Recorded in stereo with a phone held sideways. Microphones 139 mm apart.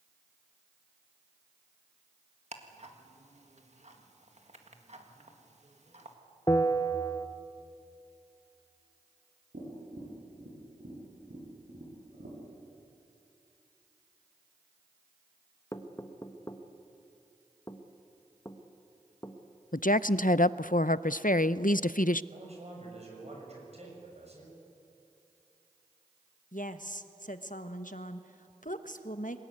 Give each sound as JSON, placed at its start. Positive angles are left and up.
{"t": 2.5, "sound": "ticking", "side_deg": -55, "distance_m": 1.9}
{"t": 6.5, "sound": "a bell", "side_deg": 25, "distance_m": 1.2}
{"t": 9.5, "sound": "tapping", "side_deg": -80, "distance_m": 10.0}
{"t": 15.7, "sound": "knocking", "side_deg": 20, "distance_m": 1.3}
{"t": 19.7, "sound": "a woman speaking", "side_deg": 75, "distance_m": 0.5}
{"t": 22.3, "sound": "a man speaking", "side_deg": -50, "distance_m": 6.5}
{"t": 26.5, "sound": "a woman speaking", "side_deg": 70, "distance_m": 1.2}